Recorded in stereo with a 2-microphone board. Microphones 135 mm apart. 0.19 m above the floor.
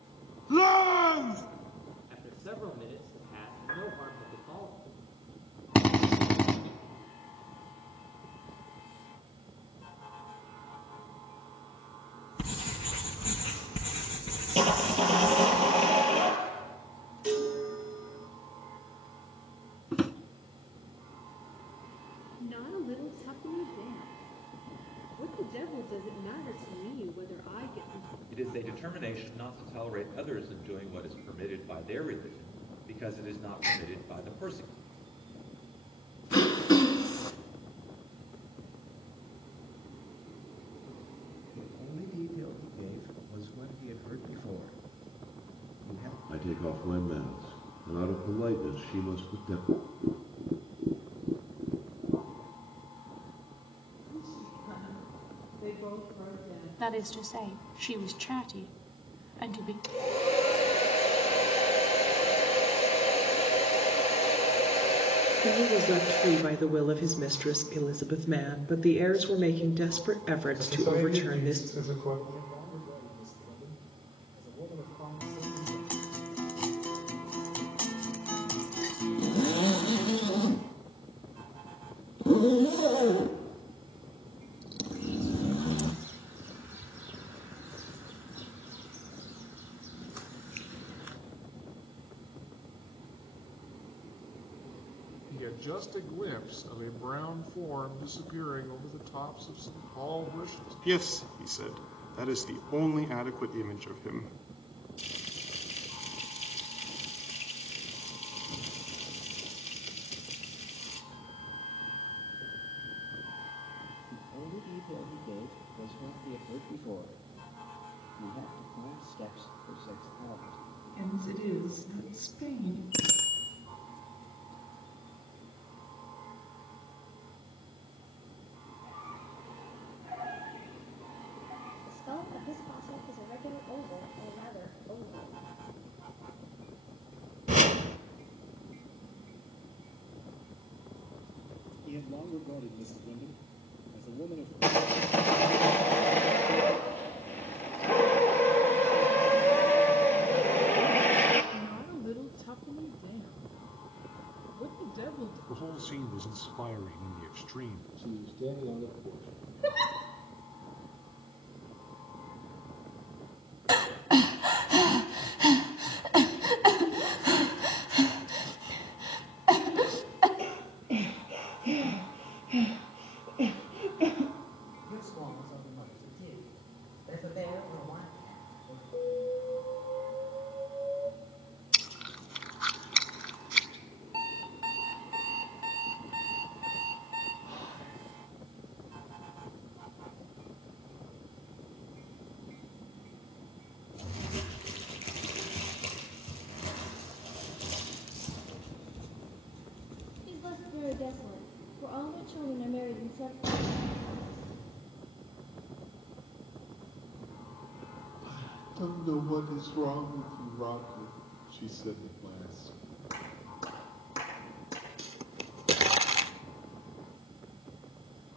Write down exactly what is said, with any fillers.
Lose! After several minutes had passed, no harm had befallen them. Not a little tuppenny damp. What the devil does it matter to me whether I get some? It is a determination not to tolerate others enjoying what is permitted by their religion, because it is not permitted by the persecuted. The only detail he gave was what he had heard before. You have I take off my mask, and out of politeness she must put that. They both broke down. That is to say, she was chatty, and to be. Billy was left free by the will of his mistress, Elizabeth Mann, but the heirs were making desperate efforts to overturn this. As a just a glimpse of a brown form disappearing over the tops of some tall bushes. Yes, he said, that is the only adequate image of him. The only detail he gave was what he had heard before. We have to climb steps for six hours. And it is not Spain. He had long regarded Missus Wyndham as a woman of... Not a little tuppenny damp. What the devil... The whole scene was inspiring in the extreme. She was standing on the porch. Desolate, for all their children are married in some... I don't know what is wrong with you, Roger, she said at last.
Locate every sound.
0.5 s a shout: 35° left (ahead or behind), 1.3 m
2.1 s a man speaking: 10° right (ahead or behind), 2 m
3.7 s a piano: 25° left (ahead or behind), 10 m
5.8 s a drill: 10° left (ahead or behind), 1.7 m
12.4 s writing: 45° left (ahead or behind), 3.5 m
14.6 s sawing: 45° right (ahead or behind), 5.5 m
17.2 s a chime: 10° right (ahead or behind), 3 m
19.9 s a drawer: 5° left (ahead or behind), 0.7 m
22.4 s a woman speaking: 55° left (ahead or behind), 2.5 m
28.3 s a man speaking: centre (ahead or behind), 4 m
33.6 s a gasp: 85° left, 0.6 m
36.3 s throat clearing: 30° left (ahead or behind), 1.2 m
41.5 s a man speaking: 30° right (ahead or behind), 3 m
46.3 s a man speaking: 5° left (ahead or behind), 2.5 m
49.7 s tapping: 55° right (ahead or behind), 2 m
54.1 s a woman speaking: 25° left (ahead or behind), 7.5 m
56.8 s a woman speaking: centre (ahead or behind), 1.2 m
59.8 s a hair dryer: 55° left (ahead or behind), 1.7 m
65.4 s a woman speaking: 10° right (ahead or behind), 2.5 m
70.6 s a man speaking: 20° right (ahead or behind), 8.5 m
72.2 s a man speaking: 20° right (ahead or behind), 6.5 m
75.2 s a guitar: 15° left (ahead or behind), 0.5 m
79.2 s a zipper: 40° left (ahead or behind), 1.7 m
84.9 s a bird: 15° right (ahead or behind), 2 m
90.6 s a finger snap: 50° right (ahead or behind), 2.5 m
95.3 s a man speaking: 35° left (ahead or behind), 1.7 m
100.8 s a man speaking: centre (ahead or behind), 1.1 m
105.0 s frying: 55° left (ahead or behind), 2.5 m
111.1 s a flute: 70° left (ahead or behind), 1.5 m
114.1 s a man speaking: 45° left (ahead or behind), 4.5 m
121.0 s a woman speaking: 35° left (ahead or behind), 2.5 m
122.9 s a bicycle bell: 40° left (ahead or behind), 2 m
128.8 s a squeak: 30° right (ahead or behind), 8 m
131.9 s a woman speaking: 30° left (ahead or behind), 5.5 m
137.5 s a whoosh: 65° right (ahead or behind), 0.6 m
141.8 s a man speaking: 60° left (ahead or behind), 3.5 m
144.6 s sawing: 15° left (ahead or behind), 2 m
151.5 s a woman speaking: 35° left (ahead or behind), 2 m
155.5 s a man speaking: 5° left (ahead or behind), 1.2 m
158.0 s a man speaking: 45° right (ahead or behind), 8.5 m
159.6 s a giggle: 20° left (ahead or behind), 3.5 m
163.7 s breathing: 30° right (ahead or behind), 1.0 m
170.4 s breathing: 50° right (ahead or behind), 3.5 m
174.9 s a man speaking: 50° left (ahead or behind), 9 m
178.9 s an alarm: 5° left (ahead or behind), 6.5 m
181.7 s chewing: 5° left (ahead or behind), 1.1 m
184.1 s an alarm clock: 30° right (ahead or behind), 1.6 m
187.4 s whispering: 20° left (ahead or behind), 6 m
194.0 s a crack: 45° right (ahead or behind), 7.5 m
197.8 s writing: 40° right (ahead or behind), 4 m
200.3 s a woman speaking: 45° left (ahead or behind), 6 m
203.4 s an explosion: 25° left (ahead or behind), 4.5 m
208.2 s a man speaking: 30° left (ahead or behind), 6 m
213.1 s a clap: 55° left (ahead or behind), 8 m
215.0 s a pop: 50° right (ahead or behind), 0.5 m